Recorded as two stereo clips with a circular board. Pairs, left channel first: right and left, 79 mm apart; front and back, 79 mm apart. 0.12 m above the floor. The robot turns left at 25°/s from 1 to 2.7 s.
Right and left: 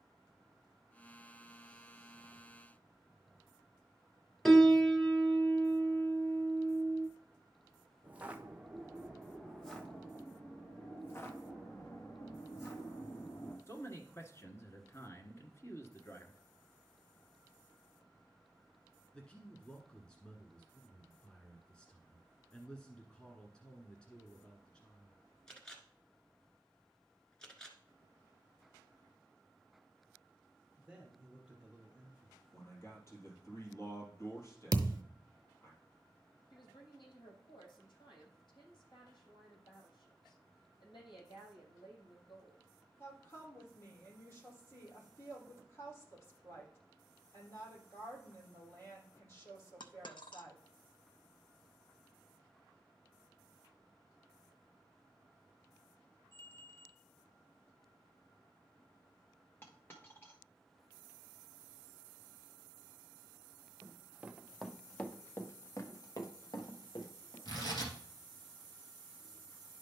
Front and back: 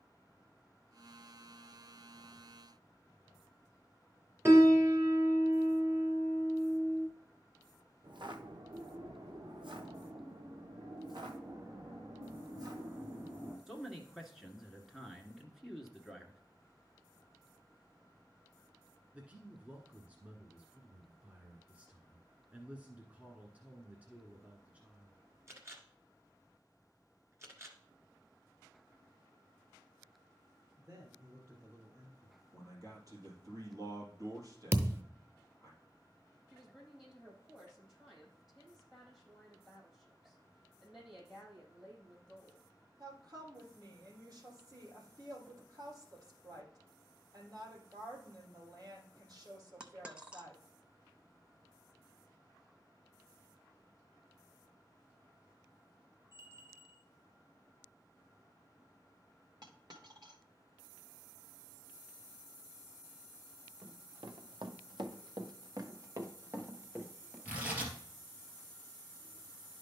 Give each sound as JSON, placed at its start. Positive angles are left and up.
{"t": 4.5, "sound": "a piano", "azimuth_deg": -170, "distance_m": 1.2}
{"t": 8.0, "sound": "footsteps", "azimuth_deg": 160, "distance_m": 1.4}
{"t": 13.7, "sound": "a man speaking", "azimuth_deg": -95, "distance_m": 1.4}
{"t": 19.1, "sound": "a man speaking", "azimuth_deg": -145, "distance_m": 1.2}
{"t": 25.5, "sound": "a camera shutter", "azimuth_deg": -165, "distance_m": 1.7}
{"t": 30.8, "sound": "a man speaking", "azimuth_deg": 170, "distance_m": 2.0}
{"t": 32.5, "sound": "a man speaking", "azimuth_deg": -140, "distance_m": 3.0}
{"t": 34.7, "sound": "a thud", "azimuth_deg": 125, "distance_m": 0.6}
{"t": 36.5, "sound": "a woman speaking", "azimuth_deg": -95, "distance_m": 3.5}
{"t": 43.0, "sound": "a woman speaking", "azimuth_deg": -145, "distance_m": 3.5}
{"t": 49.8, "sound": "a dropped coin", "azimuth_deg": -105, "distance_m": 0.7}
{"t": 56.3, "sound": "a bell", "azimuth_deg": -140, "distance_m": 1.3}
{"t": 59.6, "sound": "a dropped coin", "azimuth_deg": -150, "distance_m": 2.0}
{"t": 63.8, "sound": "running footsteps", "azimuth_deg": 150, "distance_m": 1.2}
{"t": 67.5, "sound": "tearing paper", "azimuth_deg": -110, "distance_m": 2.5}